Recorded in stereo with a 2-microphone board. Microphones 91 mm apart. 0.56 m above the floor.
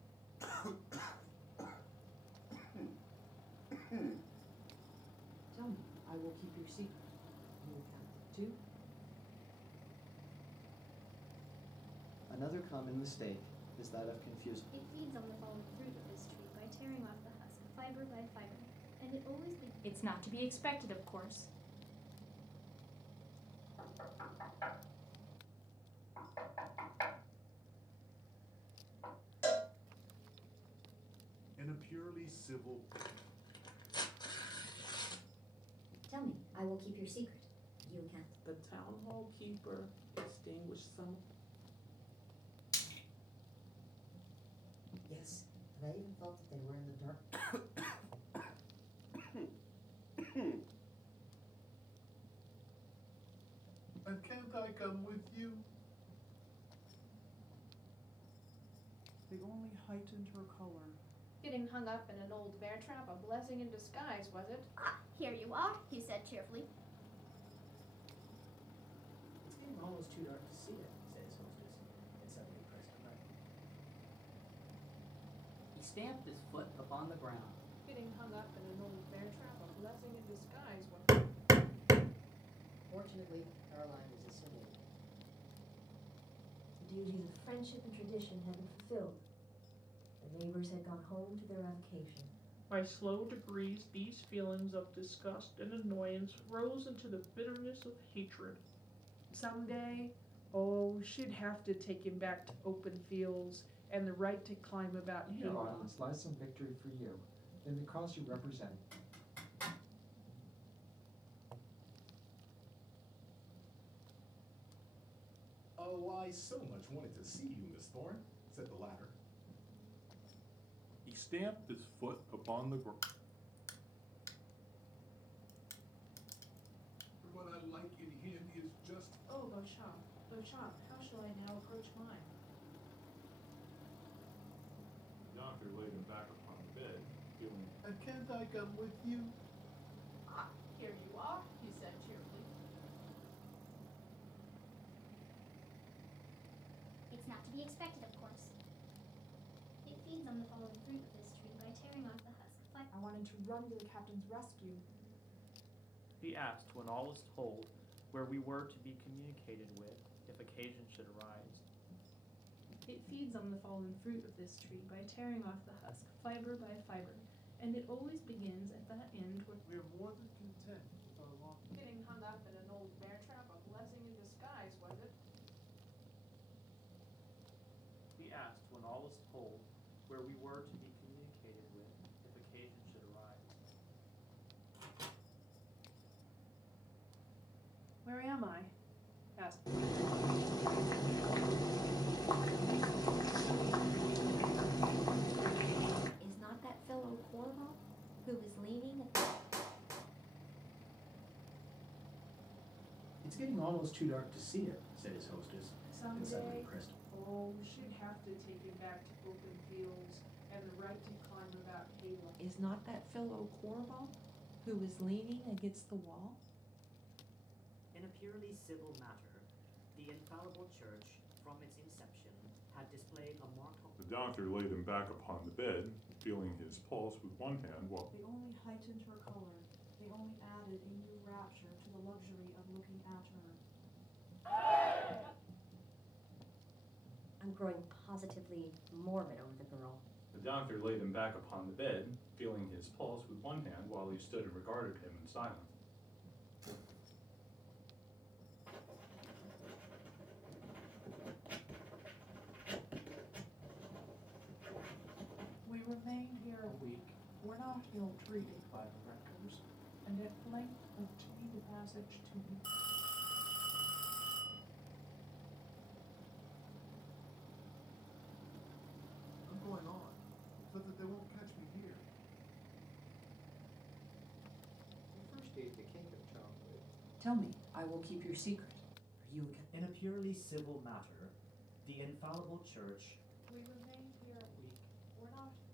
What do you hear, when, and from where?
0.4 s a cough: 35° left (ahead or behind), 0.9 m
5.5 s a woman speaking: 35° right (ahead or behind), 1.1 m
12.3 s a man speaking: 40° left (ahead or behind), 0.7 m
14.7 s a woman speaking: 35° right (ahead or behind), 0.9 m
19.8 s a woman speaking: 25° left (ahead or behind), 0.9 m
23.8 s knocking: 35° left (ahead or behind), 2.5 m
29.4 s a cowbell: 25° left (ahead or behind), 1.8 m
31.6 s a man speaking: 10° left (ahead or behind), 1.4 m
32.9 s tearing paper: 55° left (ahead or behind), 0.7 m
36.1 s a woman speaking: 30° right (ahead or behind), 1.6 m
38.5 s a woman speaking: 50° left (ahead or behind), 1.2 m
40.2 s a snare drum: 10° right (ahead or behind), 1.2 m
42.7 s frying: 40° left (ahead or behind), 1.0 m
45.1 s a man speaking: 35° left (ahead or behind), 2 m
47.3 s a cough: 20° left (ahead or behind), 0.7 m
54.0 s a man speaking: 35° left (ahead or behind), 3 m
59.3 s a woman speaking: 20° right (ahead or behind), 0.6 m
61.4 s a woman speaking: 10° left (ahead or behind), 1.3 m
64.8 s a woman speaking: 25° right (ahead or behind), 0.8 m
69.4 s a man speaking: 40° left (ahead or behind), 2.5 m
75.8 s a man speaking: 25° left (ahead or behind), 1.3 m
77.9 s a woman speaking: 30° right (ahead or behind), 0.8 m
81.1 s hammering: 40° right (ahead or behind), 0.7 m
82.9 s a man speaking: 45° right (ahead or behind), 1.3 m
86.8 s a woman speaking: 50° left (ahead or behind), 2 m
92.7 s a woman speaking: 15° left (ahead or behind), 1.2 m
99.3 s a woman speaking: 15° left (ahead or behind), 0.7 m
105.3 s a man speaking: 5° right (ahead or behind), 1.4 m
108.9 s a zipper: 20° left (ahead or behind), 2 m
115.8 s a man speaking: 10° right (ahead or behind), 1.4 m
121.1 s a man speaking: 25° right (ahead or behind), 0.7 m
123.0 s a crack: 30° left (ahead or behind), 0.5 m
127.2 s a man speaking: 15° left (ahead or behind), 1.5 m
129.3 s a woman speaking: 55° left (ahead or behind), 2.5 m
135.2 s a man speaking: 50° right (ahead or behind), 1.2 m
137.8 s a man speaking: 55° left (ahead or behind), 2 m
140.3 s a woman speaking: 30° left (ahead or behind), 2.5 m
147.1 s a woman speaking: 30° right (ahead or behind), 1.3 m
149.8 s a woman speaking: 45° left (ahead or behind), 2.5 m
152.9 s a woman speaking: 30° left (ahead or behind), 1.5 m
156.2 s a man speaking: 20° left (ahead or behind), 0.6 m
162.9 s a woman speaking: 25° left (ahead or behind), 1.2 m
169.7 s a man speaking: 30° left (ahead or behind), 1.0 m
171.8 s a woman speaking: 35° right (ahead or behind), 1.6 m
178.2 s a man speaking: 30° left (ahead or behind), 1.0 m
184.7 s a microwave: 45° right (ahead or behind), 1.7 m
188.1 s a woman speaking: 35° right (ahead or behind), 0.7 m
189.7 s boiling: 45° left (ahead or behind), 0.5 m
196.2 s a woman speaking: 15° left (ahead or behind), 1.2 m
199.2 s a clap: 35° right (ahead or behind), 1.1 m
203.2 s a man speaking: 10° right (ahead or behind), 1.1 m
205.9 s a woman speaking: 30° left (ahead or behind), 3 m
212.4 s a woman speaking: 10° right (ahead or behind), 0.9 m
217.9 s a man speaking: centre (ahead or behind), 0.9 m
224.0 s a man speaking: 30° left (ahead or behind), 0.8 m
228.1 s a woman speaking: 60° left (ahead or behind), 2.5 m
234.4 s a shout: 20° left (ahead or behind), 1.0 m
237.4 s a woman speaking: 10° right (ahead or behind), 1.2 m
240.3 s a man speaking: 20° left (ahead or behind), 1.9 m
246.6 s a camera shutter: 40° right (ahead or behind), 0.6 m
248.7 s writing: 20° right (ahead or behind), 1.1 m
255.7 s a woman speaking: 40° left (ahead or behind), 3 m
262.6 s a phone ringing: 60° left (ahead or behind), 1.3 m
269.5 s a man speaking: 45° left (ahead or behind), 1.4 m
275.1 s a man speaking: centre (ahead or behind), 1.7 m
277.2 s a woman speaking: 30° right (ahead or behind), 1.0 m
279.7 s a man speaking: 65° left (ahead or behind), 2.0 m
283.5 s a woman speaking: 55° left (ahead or behind), 2.5 m